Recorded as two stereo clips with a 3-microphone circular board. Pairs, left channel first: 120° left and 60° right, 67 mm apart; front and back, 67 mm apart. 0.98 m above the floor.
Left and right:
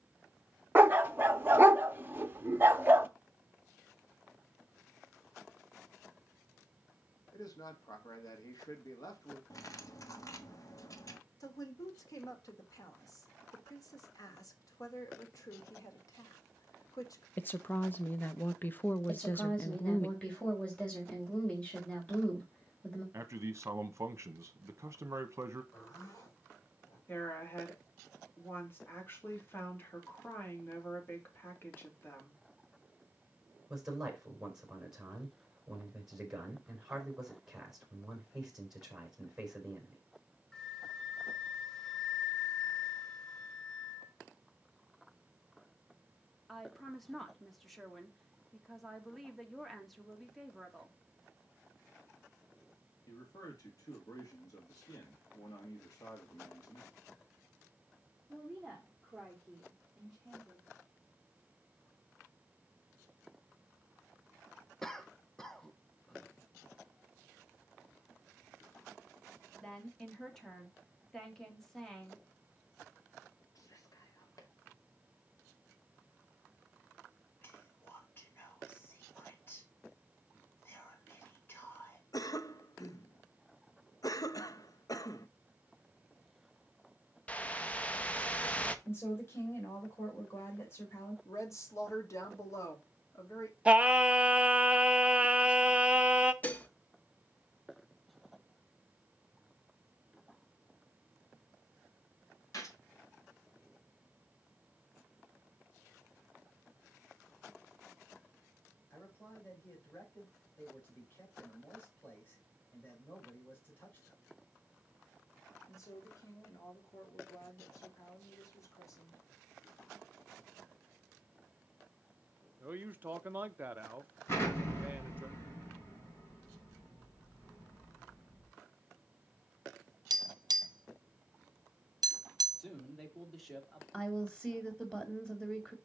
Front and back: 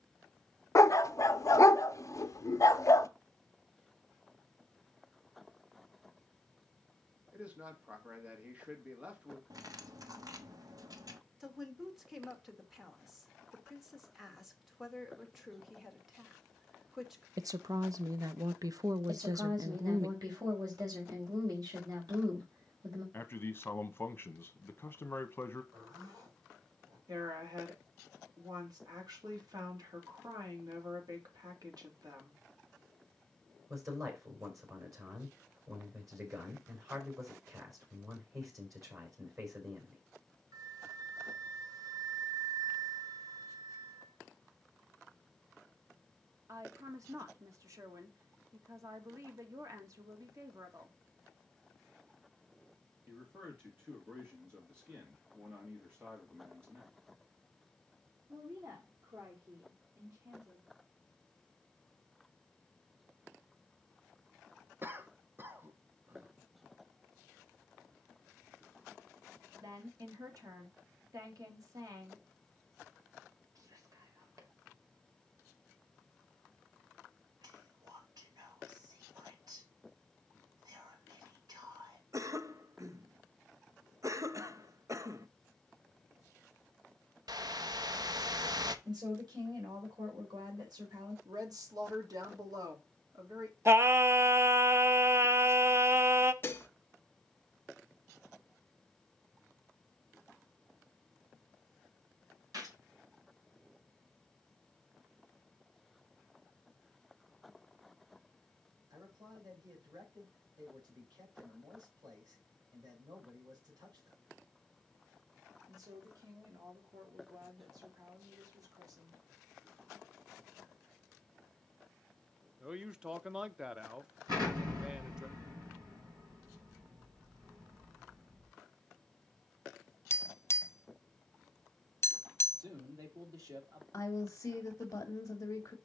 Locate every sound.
0.8 s a dog barking: 10° right, 0.5 m
7.3 s a man speaking: 110° left, 1.6 m
9.5 s cutlery clinking: 155° left, 0.9 m
11.4 s a woman speaking: 95° left, 1.6 m
17.4 s a woman speaking: 175° left, 0.7 m
19.1 s a woman speaking: 165° right, 3.5 m
23.1 s a man speaking: 40° right, 0.8 m
25.7 s a zipper: 160° left, 4 m
27.1 s a woman speaking: 175° left, 2.5 m
33.7 s a man speaking: 140° right, 3 m
40.5 s a flute: 160° right, 1.1 m
46.5 s a woman speaking: 150° right, 1.4 m
53.1 s a man speaking: 120° left, 1.7 m
58.3 s a woman speaking: 150° right, 2.5 m
64.8 s a cough: 165° right, 0.8 m
69.6 s a woman speaking: 160° right, 1.7 m
73.5 s whispering: 150° left, 2.5 m
77.4 s whispering: 175° left, 2.5 m
82.1 s a cough: 145° left, 0.6 m
87.3 s a whoosh: 170° right, 0.6 m
88.8 s a woman speaking: 175° left, 3.5 m
91.2 s a woman speaking: 160° left, 2 m
93.7 s singing: 130° right, 0.5 m
96.4 s dishes clattering: 55° left, 0.7 m
102.5 s a gunshot: 155° left, 3 m
108.9 s a man speaking: 175° right, 4.5 m
115.7 s a woman speaking: 155° left, 3 m
122.6 s a man speaking: 105° right, 0.5 m
124.3 s an explosion: 170° left, 5.5 m
130.1 s tapping: 50° right, 0.6 m
132.6 s a man speaking: 150° right, 1.9 m
133.9 s a woman speaking: 40° left, 1.4 m